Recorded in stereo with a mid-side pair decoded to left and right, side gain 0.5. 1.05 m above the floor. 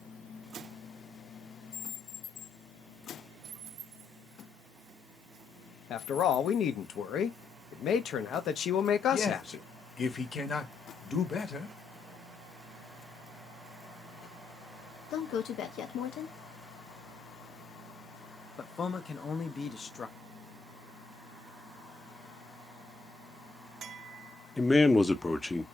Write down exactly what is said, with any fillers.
After all, we needn't worry. It may turn out that she will make us yes, happy. If he cannot do better. Don't go to bed yet, Morton. But Foma can only be destructive. A man was approaching.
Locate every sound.
5.9 s a man speaking: 60° left, 0.5 m
9.1 s a man speaking: 40° left, 0.9 m
15.1 s a woman speaking: 70° left, 0.6 m
18.6 s a man speaking: 35° left, 0.5 m
24.6 s a man speaking: 10° left, 0.6 m